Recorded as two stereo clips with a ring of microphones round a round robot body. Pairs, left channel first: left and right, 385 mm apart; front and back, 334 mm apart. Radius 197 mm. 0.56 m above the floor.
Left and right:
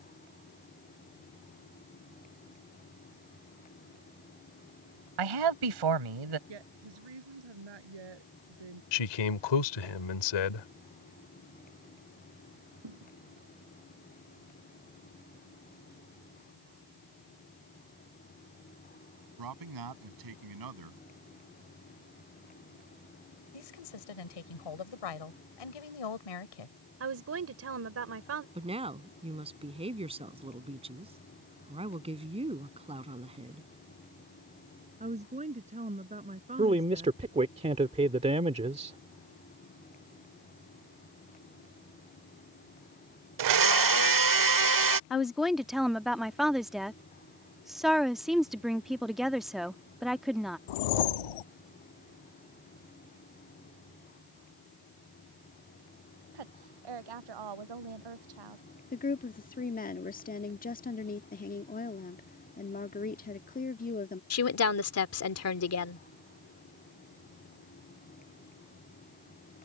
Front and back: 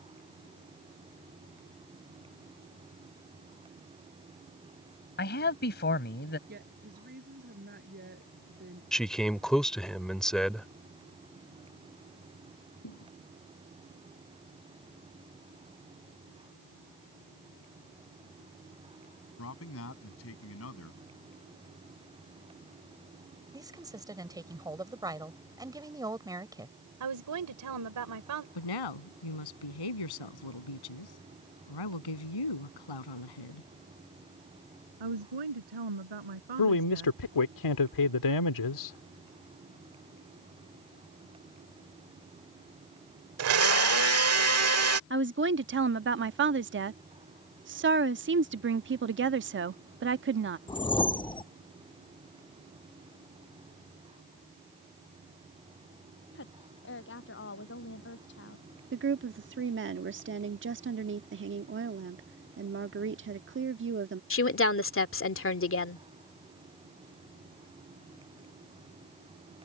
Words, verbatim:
I have before me that yet his reasons have not yet been... She came close to him and said, dropping that and taking another. These consisted in taking hold of the bridle and giving the old mare a kick. I was going to tell him about my father. But now you must behave yourselves, little beaches, or I will give you a clout on the head. I was going to tell him about my father. Surely Mister Pickwick can't have paid the damages. I was going to tell him about my father's death. Sorrow seems to bring people together so, but I could not. Eric, after all, was only a birth child. The group of the three men were standing just underneath the hanging oil lamp, and Marguerite had a clear view of them. She went down the steps and turned again.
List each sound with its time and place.
5.2 s a man speaking: 65° right
6.5 s a woman speaking: 115° right
8.9 s a man speaking: 90° left
12.8 s a thud: 50° right
19.4 s a man speaking: 55° right
23.5 s a woman speaking: 100° left
27.0 s a woman speaking: 140° right
28.6 s a woman speaking: 15° right
35.0 s a woman speaking: 165° right
36.6 s a man speaking: 20° right
43.4 s a blender: 130° right
45.1 s a woman speaking: straight behind
50.7 s a whoosh: 75° left
56.3 s a woman speaking: 60° right
58.9 s a woman speaking: 145° left
64.3 s a woman speaking: 45° left